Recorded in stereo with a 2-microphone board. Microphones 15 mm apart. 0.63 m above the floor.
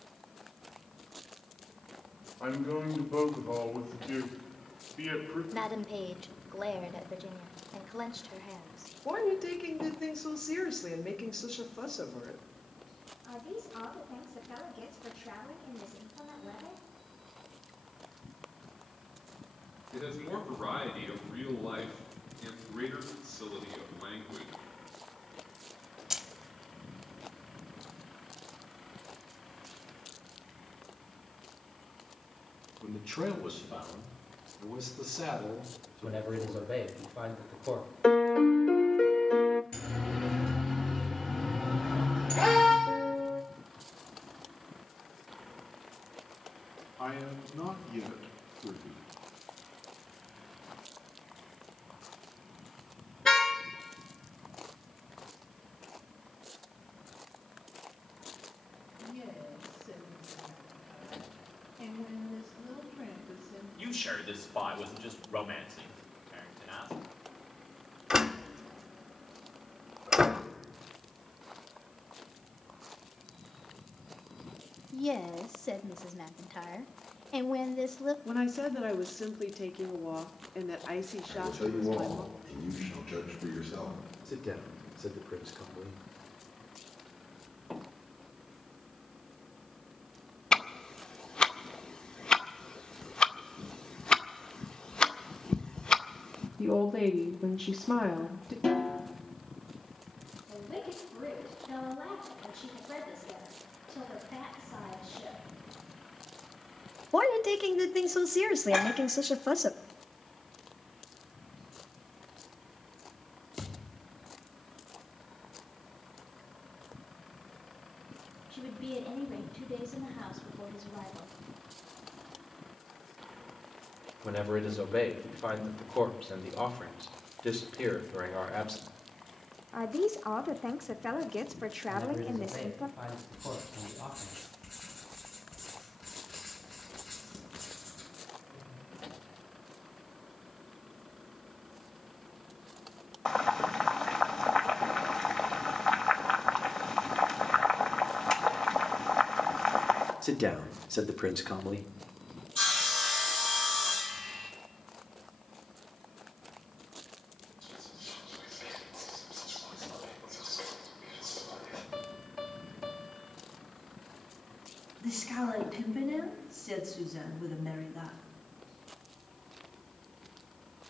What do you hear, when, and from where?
2.4 s a man speaking: 65° left (ahead or behind), 2.5 m; by 5.4 s 50° left (ahead or behind), 4.5 m
5.5 s a woman speaking: 10° right (ahead or behind), 0.9 m
9.1 s a woman speaking: 40° left (ahead or behind), 1.6 m
13.2 s a woman speaking: 80° left, 7 m
19.9 s a man speaking: 85° left, 8.5 m
26.1 s keys jangling: 30° right (ahead or behind), 0.8 m
32.8 s a man speaking: 75° left (ahead or behind), 4.5 m
36.0 s a man speaking: 20° left (ahead or behind), 2.5 m
38.0 s a piano: 65° left (ahead or behind), 0.5 m
39.7 s a siren: 60° left (ahead or behind), 8.5 m; by 42.8 s 70° left (ahead or behind), 12.5 m
42.9 s a piano: 40° left (ahead or behind), 0.6 m
47.0 s a man speaking: 65° left (ahead or behind), 4 m
53.2 s a car horn: 60° left (ahead or behind), 4 m
59.0 s a woman speaking: 50° left (ahead or behind), 5 m
63.8 s a man speaking: 50° left (ahead or behind), 3.5 m
68.1 s a door slam: 35° right (ahead or behind), 0.9 m
74.9 s a woman speaking: 35° left (ahead or behind), 0.8 m
78.2 s a woman speaking: 10° left (ahead or behind), 1.0 m
81.2 s a man speaking: 75° left (ahead or behind), 10 m
84.2 s a man speaking: 25° left (ahead or behind), 2 m
90.5 s ticking: 80° left, 0.6 m
96.6 s a woman speaking: 30° left (ahead or behind), 1.3 m
98.6 s a snare drum: 80° left, 5 m
100.5 s a woman speaking: 80° left, 10 m
107.1 s a woman speaking: 15° left (ahead or behind), 0.7 m
108.7 s a clink: 45° left (ahead or behind), 8.5 m
113.6 s a thud: 40° left (ahead or behind), 3.5 m
118.5 s a woman speaking: 80° left, 6 m
124.2 s a man speaking: 65° left (ahead or behind), 2.5 m
129.7 s a woman speaking: 15° right (ahead or behind), 0.6 m
131.9 s a man speaking: 5° left (ahead or behind), 2.5 m
133.3 s writing: 20° left (ahead or behind), 5 m
138.5 s a whoosh: 75° left (ahead or behind), 9.5 m
143.2 s boiling: 55° left (ahead or behind), 1.0 m
150.2 s a man speaking: 50° left (ahead or behind), 1.3 m
152.6 s sawing: 85° left, 4 m
157.6 s whispering: 45° left (ahead or behind), 1.9 m
161.9 s a piano: 5° left (ahead or behind), 1.3 m
165.0 s a woman speaking: 5° left (ahead or behind), 5.5 m